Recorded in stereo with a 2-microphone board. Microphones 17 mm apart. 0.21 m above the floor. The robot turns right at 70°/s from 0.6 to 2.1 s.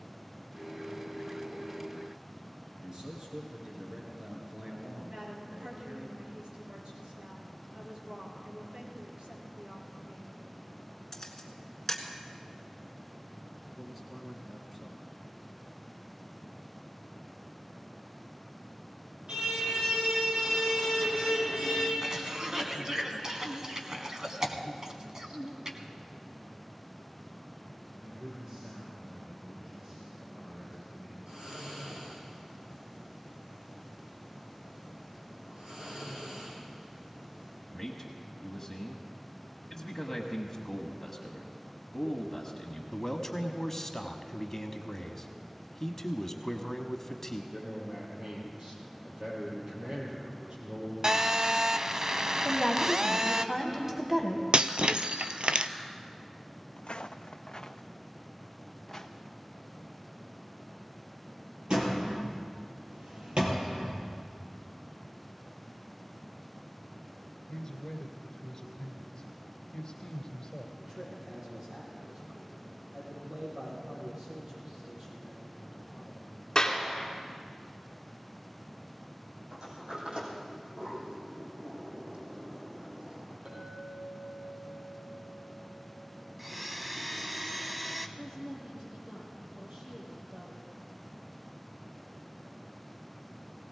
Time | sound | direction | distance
2.8 | a man speaking | 40° right (ahead or behind) | 3 m
5.1 | a woman speaking | 70° right (ahead or behind) | 4 m
11.1 | a camera shutter | 20° left (ahead or behind) | 1.7 m
13.8 | a man speaking | 10° right (ahead or behind) | 2.5 m
19.3 | a car horn | 80° right | 4.5 m
22.0 | a cough | 35° right (ahead or behind) | 1.6 m
27.9 | a man speaking | 40° right (ahead or behind) | 3.5 m
31.3 | snoring | 50° right (ahead or behind) | 5.5 m
37.7 | a man speaking | 10° left (ahead or behind) | 1.2 m
42.9 | a man speaking | 20° left (ahead or behind) | 1.1 m
47.5 | a man speaking | 70° right (ahead or behind) | 6 m
51.0 | a phone buzzing | 40° right (ahead or behind) | 0.5 m
52.5 | a woman speaking | 15° right (ahead or behind) | 1.3 m
54.5 | breaking glass | 85° right | 0.5 m
56.8 | footsteps | 75° left (ahead or behind) | 0.7 m
61.7 | a door slam | 60° right (ahead or behind) | 4 m
67.5 | a man speaking | 35° left (ahead or behind) | 2.5 m
70.8 | a man speaking | 60° right (ahead or behind) | 7 m
76.5 | a clap | 35° left (ahead or behind) | 2.0 m
79.5 | a sliding door | 65° right (ahead or behind) | 3.5 m
83.5 | a clink | 75° right (ahead or behind) | 5 m
86.4 | a blender | 10° right (ahead or behind) | 0.7 m
88.2 | a woman speaking | 80° right | 5.5 m